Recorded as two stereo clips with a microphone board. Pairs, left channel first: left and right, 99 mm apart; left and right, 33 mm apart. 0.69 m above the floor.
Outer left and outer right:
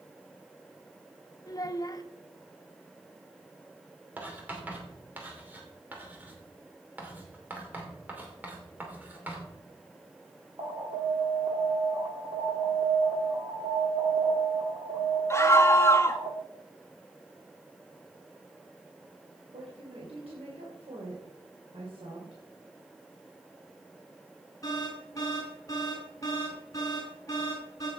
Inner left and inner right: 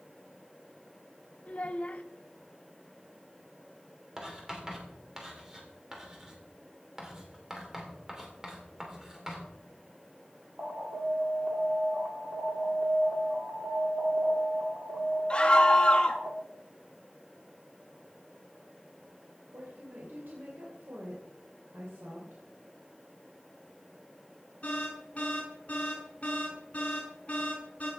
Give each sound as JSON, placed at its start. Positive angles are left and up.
{"t": 1.5, "sound": "a child speaking", "side_deg": 35, "distance_m": 0.7}
{"t": 4.2, "sound": "writing", "side_deg": -20, "distance_m": 2.5}
{"t": 10.6, "sound": "an alarm", "side_deg": -55, "distance_m": 3.0}
{"t": 15.3, "sound": "a scream", "side_deg": 25, "distance_m": 1.3}
{"t": 19.5, "sound": "a woman speaking", "side_deg": -75, "distance_m": 3.0}
{"t": 24.6, "sound": "an alarm", "side_deg": 30, "distance_m": 4.5}